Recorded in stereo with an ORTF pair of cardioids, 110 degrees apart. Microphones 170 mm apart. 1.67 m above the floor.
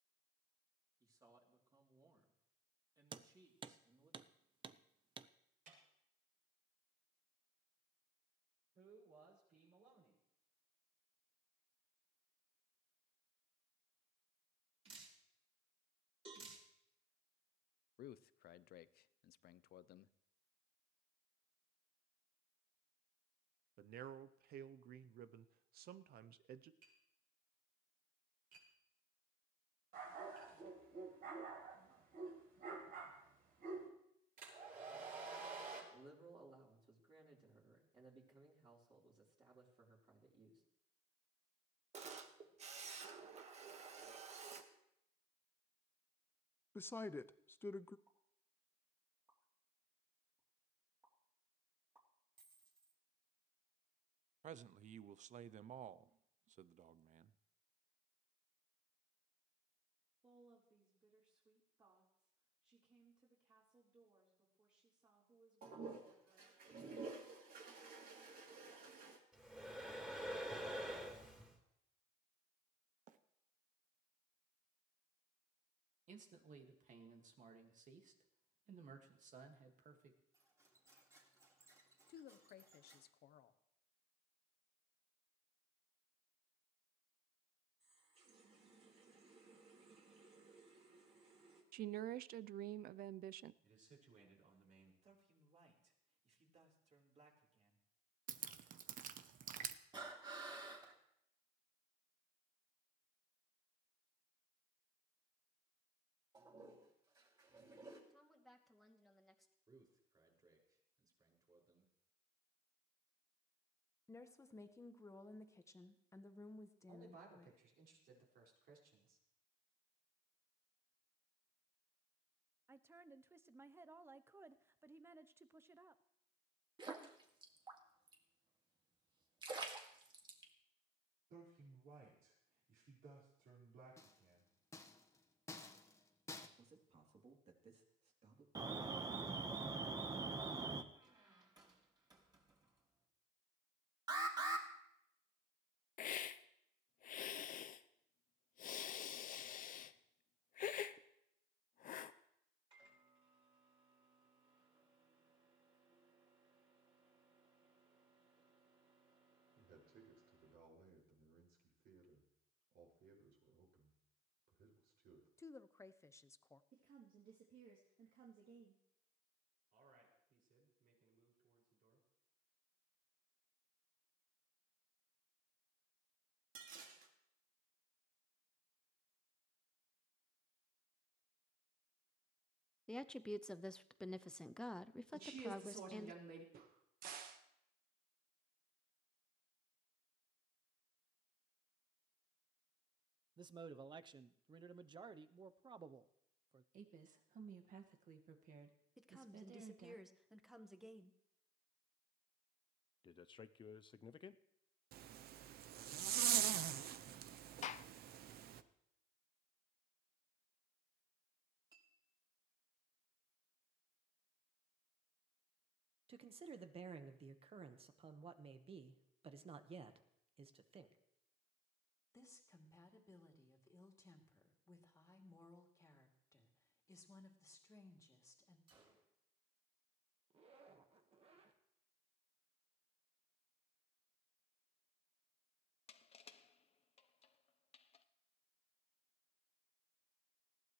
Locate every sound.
1.0 s a man speaking: 20° right, 3 m
3.1 s hammering: 30° right, 0.7 m
5.7 s a snare drum: 55° right, 7.5 m
8.8 s a man speaking: 55° right, 6 m
14.8 s dripping: 35° right, 4 m
16.2 s a cowbell: 35° right, 4 m
18.0 s a man speaking: 65° left, 0.6 m
23.8 s a man speaking: 65° right, 0.8 m
26.8 s tapping: 65° right, 5.5 m
29.9 s a dog barking: 65° right, 3.5 m
34.4 s a hair dryer: 60° right, 8 m
35.9 s a man speaking: 30° right, 4 m
41.9 s a camera shutter: 40° right, 1.6 m
46.8 s a woman speaking: 15° left, 0.5 m
48.1 s a pop: 15° right, 3 m
52.4 s a dropped coin: 30° right, 4 m
54.4 s a man speaking: 45° right, 0.6 m
60.2 s a woman speaking: 30° right, 4.5 m
65.6 s a toilet flushing: 60° right, 3 m
69.3 s breathing: 5° right, 3.5 m
73.1 s a bird: 50° right, 0.9 m
76.1 s a man speaking: 50° right, 2 m
80.3 s cutlery clinking: 20° right, 2.5 m
82.1 s a woman speaking: 70° left, 1.0 m
87.8 s a running tap: 40° right, 4.5 m
91.7 s a woman speaking: 60° right, 0.5 m
93.6 s a man speaking: 50° right, 5.5 m
95.0 s a man speaking: 40° right, 4 m
98.3 s dripping: 55° right, 0.9 m
99.9 s breathing: 25° right, 3 m
106.3 s a toilet flushing: 25° right, 5.5 m
108.1 s a woman speaking: straight ahead, 2.5 m
109.7 s a man speaking: 25° right, 6 m
114.1 s a woman speaking: 15° left, 1.4 m
116.9 s a man speaking: 65° right, 5.5 m
122.7 s a woman speaking: 15° right, 0.8 m
126.8 s a splash: 30° right, 2 m
131.3 s a man speaking: 60° right, 5 m
134.0 s a rattle: 15° left, 1.3 m
136.6 s a man speaking: 40° right, 3 m
138.6 s an alarm: 20° right, 1.1 m
140.9 s a squeak: 25° right, 4 m
144.1 s an alarm: 25° right, 2.5 m
146.0 s a hiss: 55° left, 0.7 m
152.7 s a microwave: 30° right, 4.5 m
159.6 s a man speaking: 70° right, 6.5 m
165.4 s a woman speaking: 15° left, 0.7 m
166.7 s a woman speaking: 55° right, 3 m
169.7 s a man speaking: 55° right, 6 m
176.6 s dishes clattering: 55° right, 2 m
182.9 s a woman speaking: 5° left, 0.6 m
185.1 s a woman speaking: 60° right, 4.5 m
186.5 s a crack: 65° right, 1.4 m
193.4 s a man speaking: 25° right, 0.7 m
196.7 s a woman speaking: 50° right, 1.8 m
199.0 s a woman speaking: straight ahead, 1.3 m
203.0 s a man speaking: 30° left, 0.5 m
204.9 s a zipper: 65° right, 0.8 m
207.6 s a gunshot: 45° left, 0.5 m
211.7 s a clink: 25° right, 4 m
216.1 s a man speaking: 35° right, 1.3 m
222.1 s a woman speaking: 20° left, 2.5 m
228.7 s a gunshot: 30° right, 5.5 m
230.3 s a zipper: 35° right, 1.5 m
235.9 s crushing: 35° left, 0.9 m